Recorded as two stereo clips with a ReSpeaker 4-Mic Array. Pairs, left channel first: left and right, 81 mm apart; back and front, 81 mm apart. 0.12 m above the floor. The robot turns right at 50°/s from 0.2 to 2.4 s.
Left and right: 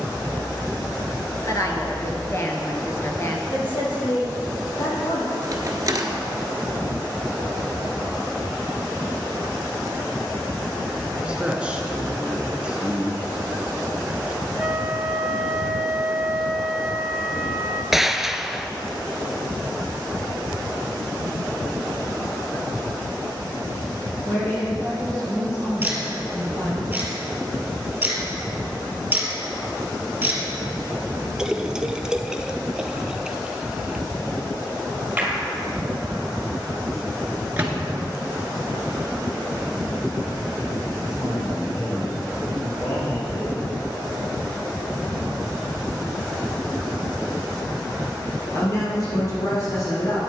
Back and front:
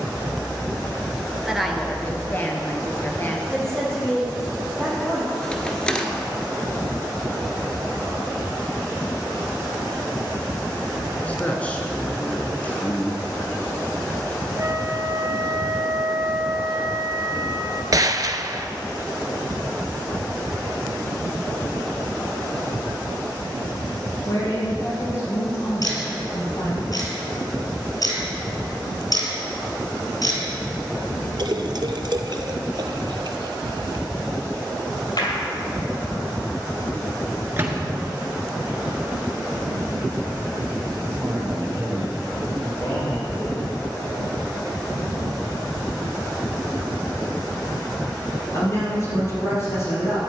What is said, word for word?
And I never could stand my sister Anne. It said to me, that woman. Is that true? Where is that this woman? A man is going to rest as enough.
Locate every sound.
1.5 s a woman speaking: 85° left, 1.5 m; by 3.4 s 130° left, 1.5 m
3.5 s a woman speaking: 100° left, 4 m
5.4 s a crack: 105° right, 1.1 m
11.2 s a man speaking: 140° right, 1.4 m
14.6 s a flute: 15° right, 1.1 m
17.9 s a gunshot: 5° right, 0.5 m
24.2 s a woman speaking: 150° left, 3.5 m
25.8 s ticking: 155° right, 3 m
31.4 s a splash: 10° right, 0.7 m
35.2 s a clap: 160° right, 2.5 m
37.6 s a microwave: 35° right, 1.5 m
41.0 s a man speaking: 45° left, 2.5 m
42.8 s a man speaking: 140° left, 3.5 m
48.5 s a man speaking: 135° left, 4 m